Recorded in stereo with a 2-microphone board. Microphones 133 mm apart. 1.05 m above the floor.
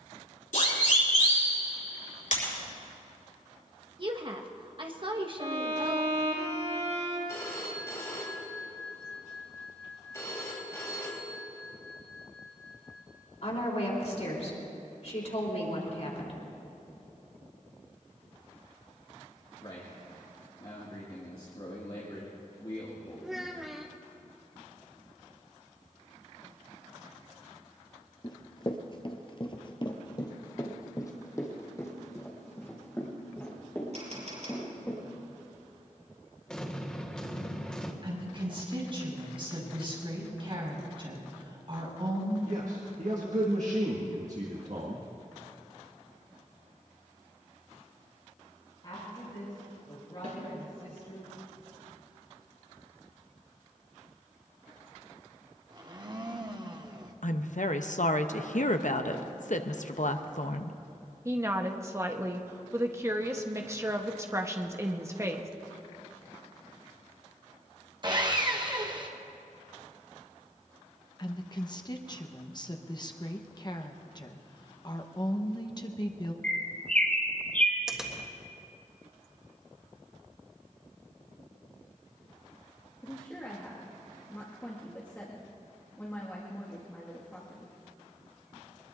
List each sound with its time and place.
0.5 s a siren: 85° left, 7 m; by 1.6 s 80° left, 6.5 m
2.3 s breaking glass: 70° left (ahead or behind), 6 m
4.0 s a woman speaking: 40° right (ahead or behind), 1.4 m
5.4 s a violin: 60° right (ahead or behind), 4 m
7.3 s a phone ringing: 25° left (ahead or behind), 3 m
13.4 s a woman speaking: 60° left (ahead or behind), 3.5 m
19.6 s a man speaking: 40° left (ahead or behind), 2.5 m
23.2 s a child speaking: 5° right (ahead or behind), 1.0 m
28.2 s running footsteps: 30° left (ahead or behind), 1.4 m; by 34.9 s 15° left (ahead or behind), 6 m
33.9 s a camera shutter: 55° right (ahead or behind), 6.5 m
36.5 s an explosion: 5° left (ahead or behind), 1.7 m
38.0 s a woman speaking: 40° right (ahead or behind), 6 m
42.5 s a man speaking: 65° right (ahead or behind), 1.8 m
48.8 s a woman speaking: 35° left (ahead or behind), 6.5 m
50.2 s a snare drum: 85° right, 5 m
55.7 s a blender: 35° right (ahead or behind), 1.0 m
57.2 s a woman speaking: 70° left (ahead or behind), 0.9 m
61.2 s a woman speaking: 20° right (ahead or behind), 1.2 m
68.0 s sawing: 35° right (ahead or behind), 1.3 m
71.2 s a woman speaking: 30° left (ahead or behind), 1.1 m
76.4 s a bird: 10° left (ahead or behind), 3.5 m
77.9 s a finger snap: 5° right (ahead or behind), 1.7 m
83.0 s a woman speaking: 15° left (ahead or behind), 1.9 m